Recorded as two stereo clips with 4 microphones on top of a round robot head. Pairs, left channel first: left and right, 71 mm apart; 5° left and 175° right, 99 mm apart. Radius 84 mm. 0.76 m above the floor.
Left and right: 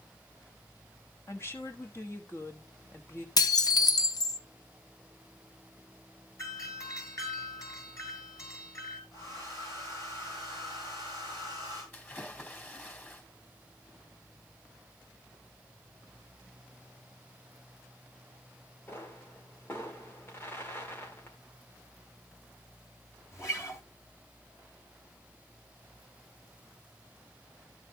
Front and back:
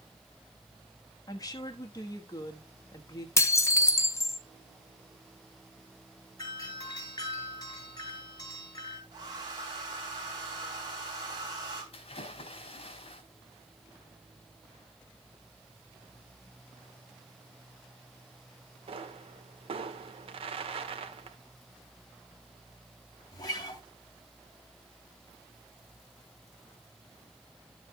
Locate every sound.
1.3 s a woman speaking: 45° left, 1.3 m
3.4 s dishes clattering: 65° left, 0.9 m
6.4 s a doorbell: 50° left, 5.5 m
9.1 s a hair dryer: 135° left, 4 m
11.9 s a splash: 30° left, 4 m
18.9 s a pop: 155° left, 1.1 m
23.3 s a guitar: 55° left, 3.5 m